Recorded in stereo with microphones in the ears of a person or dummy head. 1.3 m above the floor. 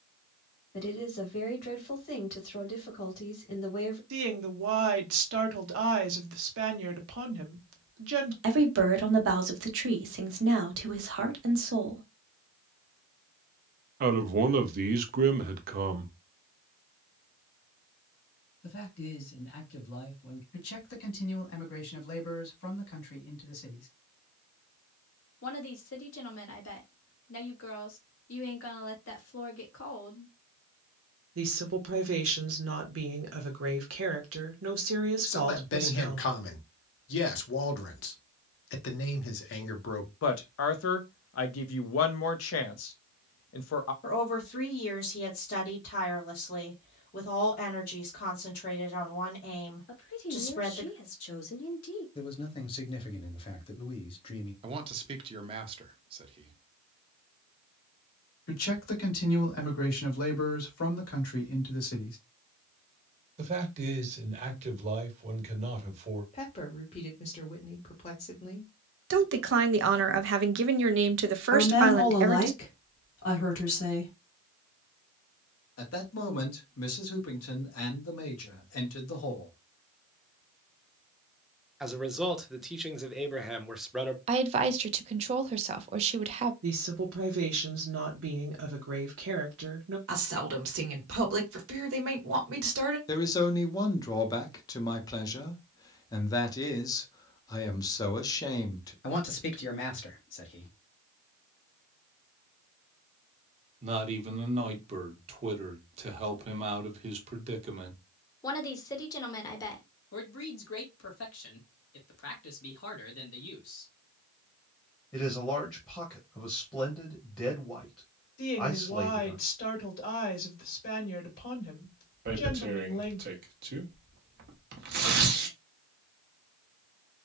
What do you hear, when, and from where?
0.7 s a woman speaking: 55° left (ahead or behind), 1.6 m
4.1 s a woman speaking: 80° right, 0.8 m
8.4 s a woman speaking: 80° right, 0.9 m
14.0 s a man speaking: 55° right (ahead or behind), 0.6 m
18.6 s a man speaking: 80° left, 1.8 m
20.5 s a man speaking: 80° left, 1.8 m
25.4 s a woman speaking: 75° left (ahead or behind), 1.1 m
31.4 s a woman speaking: 65° right (ahead or behind), 0.8 m
35.3 s a man speaking: 75° left (ahead or behind), 0.8 m
40.2 s a woman speaking: 75° left (ahead or behind), 0.5 m
44.0 s a woman speaking: 50° left (ahead or behind), 1.3 m
49.9 s a woman speaking: 65° left (ahead or behind), 1.1 m
52.1 s a man speaking: 30° left (ahead or behind), 0.9 m
54.6 s a man speaking: 30° right (ahead or behind), 0.8 m
58.5 s a man speaking: 80° left, 1.5 m
63.4 s a man speaking: 40° right (ahead or behind), 1.3 m
66.3 s a woman speaking: 30° left (ahead or behind), 0.9 m
69.1 s a woman speaking: 70° right (ahead or behind), 0.6 m
71.5 s a woman speaking: 90° left, 1.7 m
75.8 s a man speaking: 85° left, 1.1 m
81.8 s a man speaking: centre (ahead or behind), 0.7 m
84.3 s a woman speaking: 40° right (ahead or behind), 0.5 m
86.6 s a woman speaking: 65° right (ahead or behind), 0.7 m
90.1 s a woman speaking: 85° right, 1.1 m
93.1 s a man speaking: 20° left (ahead or behind), 0.6 m
99.0 s a man speaking: 60° left (ahead or behind), 0.8 m
103.8 s a man speaking: 35° right (ahead or behind), 0.9 m
108.4 s a woman speaking: 25° left (ahead or behind), 0.7 m
110.1 s a man speaking: 80° left, 1.0 m
115.1 s a man speaking: 15° left (ahead or behind), 0.8 m
118.4 s a woman speaking: 60° left (ahead or behind), 1.5 m
122.2 s tearing paper: 60° right (ahead or behind), 0.9 m